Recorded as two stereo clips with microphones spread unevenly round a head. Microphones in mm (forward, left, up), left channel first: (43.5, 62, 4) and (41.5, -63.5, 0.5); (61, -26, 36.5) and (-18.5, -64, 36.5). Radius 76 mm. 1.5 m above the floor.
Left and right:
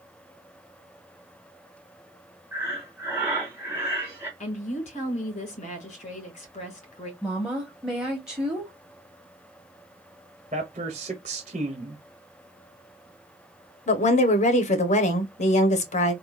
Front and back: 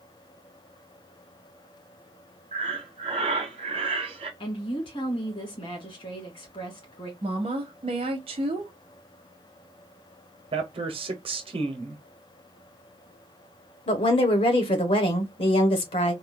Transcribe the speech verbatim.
And you tell me this magistrate expressed great... Mama, may I too? Chapter sixteen. But when they were ready for the wedding, the youngest bride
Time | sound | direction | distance
2.5 | breathing | 165° right | 0.8 m
4.4 | a woman speaking | 55° left | 2.5 m
7.2 | a woman speaking | 175° right | 0.7 m
10.5 | a man speaking | 145° right | 0.8 m
13.9 | a woman speaking | 60° left | 1.0 m